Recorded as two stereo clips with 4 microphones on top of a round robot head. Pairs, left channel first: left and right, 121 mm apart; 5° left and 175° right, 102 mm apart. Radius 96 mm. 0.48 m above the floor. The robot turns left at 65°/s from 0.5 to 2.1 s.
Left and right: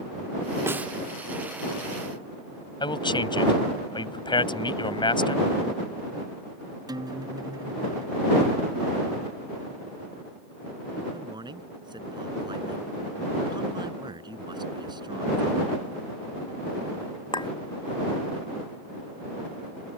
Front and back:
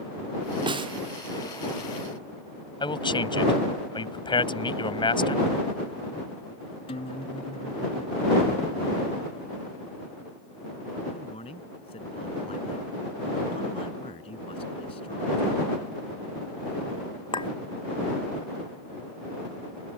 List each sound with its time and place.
0.7 s a snare drum: 155° right; by 0.9 s 170° right
2.8 s a man speaking: 40° left
6.9 s a guitar: 30° right
11.1 s a man speaking: 35° right
17.3 s a clink: 40° left